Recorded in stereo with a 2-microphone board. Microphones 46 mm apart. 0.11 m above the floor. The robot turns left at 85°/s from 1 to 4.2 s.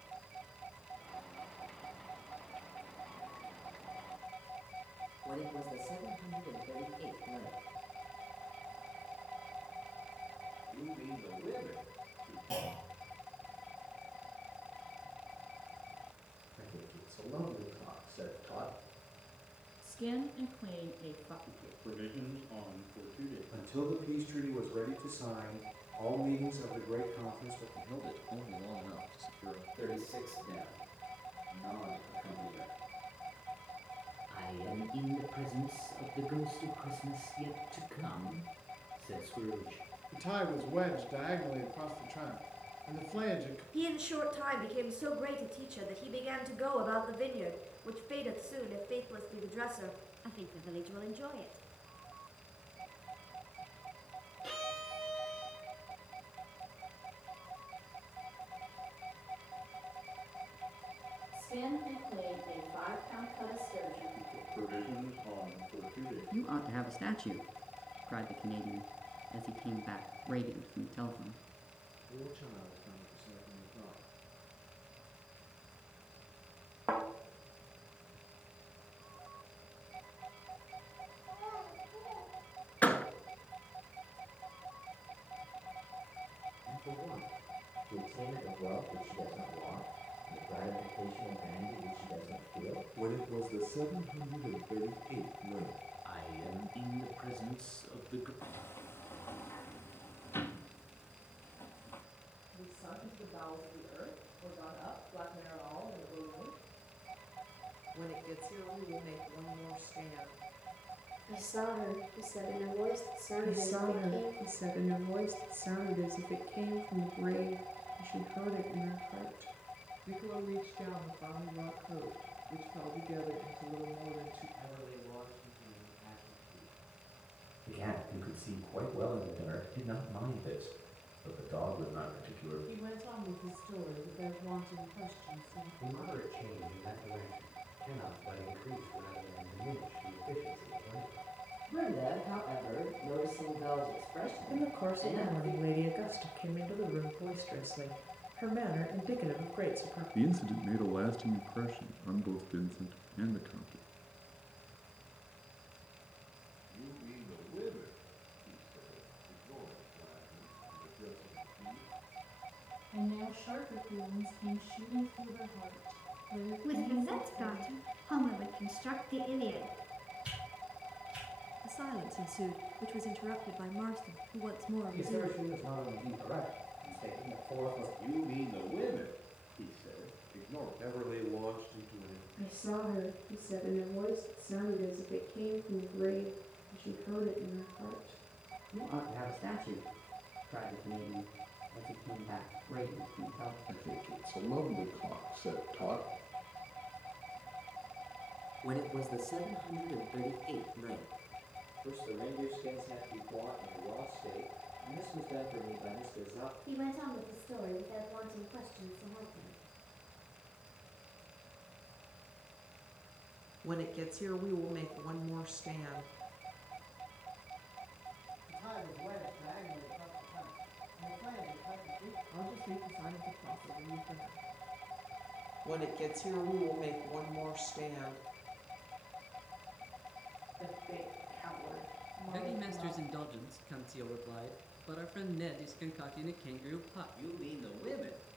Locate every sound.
5.2 s a man speaking: 10° left (ahead or behind), 4 m
10.7 s a man speaking: 10° left (ahead or behind), 6 m
12.5 s a clunk: 5° right (ahead or behind), 5.5 m
16.6 s a man speaking: 60° right (ahead or behind), 5 m
19.8 s a woman speaking: 5° right (ahead or behind), 1.3 m
21.5 s a man speaking: 30° right (ahead or behind), 2.5 m
23.5 s a man speaking: 70° right (ahead or behind), 4 m
27.8 s a man speaking: 5° right (ahead or behind), 1.3 m
29.8 s a man speaking: 10° left (ahead or behind), 7 m
34.3 s a man speaking: 10° right (ahead or behind), 1.8 m
40.1 s a man speaking: 5° left (ahead or behind), 1.9 m
43.7 s a woman speaking: 15° right (ahead or behind), 1.9 m
50.2 s a woman speaking: 25° right (ahead or behind), 1.2 m
54.4 s a violin: 5° right (ahead or behind), 1.4 m
61.3 s a woman speaking: 50° right (ahead or behind), 5 m
64.2 s a man speaking: 5° right (ahead or behind), 6.5 m
66.3 s a man speaking: 15° left (ahead or behind), 1.1 m
72.0 s a man speaking: 15° right (ahead or behind), 1.9 m
76.9 s a thud: 45° right (ahead or behind), 3 m
81.3 s a child speaking: 70° right (ahead or behind), 5.5 m
82.8 s a door slam: 35° left (ahead or behind), 0.9 m
86.7 s a man speaking: 35° left (ahead or behind), 3.5 m
93.0 s a man speaking: 55° right (ahead or behind), 1.7 m
96.0 s a man speaking: 20° left (ahead or behind), 1.7 m
98.4 s a sliding door: 60° left (ahead or behind), 0.7 m
102.5 s a woman speaking: 5° right (ahead or behind), 5 m
107.9 s a woman speaking: 35° right (ahead or behind), 2.5 m
111.3 s a woman speaking: 35° right (ahead or behind), 4.5 m
113.4 s a woman speaking: 50° right (ahead or behind), 1.9 m
120.1 s a woman speaking: 30° right (ahead or behind), 1.5 m
124.6 s a man speaking: 35° left (ahead or behind), 6.5 m
127.7 s a man speaking: 30° right (ahead or behind), 5.5 m
132.7 s a woman speaking: 60° right (ahead or behind), 3.5 m
135.8 s a man speaking: 55° right (ahead or behind), 5 m
141.7 s a woman speaking: 25° left (ahead or behind), 4.5 m
144.5 s a woman speaking: 50° right (ahead or behind), 2 m
150.2 s a man speaking: 10° left (ahead or behind), 1.1 m
156.7 s a man speaking: 55° right (ahead or behind), 3 m
162.9 s a woman speaking: 65° right (ahead or behind), 4 m
166.6 s a woman speaking: 20° right (ahead or behind), 1.6 m
170.2 s a whoosh: 20° right (ahead or behind), 4.5 m
171.6 s a woman speaking: 10° right (ahead or behind), 1.1 m
174.9 s a man speaking: 45° right (ahead or behind), 4.5 m
178.0 s a man speaking: 30° left (ahead or behind), 2 m
180.8 s a man speaking: 45° right (ahead or behind), 2.5 m
182.4 s a woman speaking: 40° left (ahead or behind), 5.5 m
188.7 s a man speaking: 75° right (ahead or behind), 5 m
193.7 s a man speaking: 45° right (ahead or behind), 2.5 m
198.6 s a man speaking: 10° left (ahead or behind), 1.5 m
201.8 s a man speaking: 60° right (ahead or behind), 3.5 m
206.7 s a woman speaking: 65° right (ahead or behind), 3.5 m
213.6 s a woman speaking: 15° right (ahead or behind), 1.1 m
218.5 s a man speaking: 70° right (ahead or behind), 5.5 m
222.3 s a woman speaking: 35° right (ahead or behind), 1.3 m
225.7 s a woman speaking: 15° left (ahead or behind), 3 m
230.6 s a woman speaking: 20° left (ahead or behind), 4.5 m
232.3 s a man speaking: centre (ahead or behind), 1.2 m
237.2 s a man speaking: 15° left (ahead or behind), 1.9 m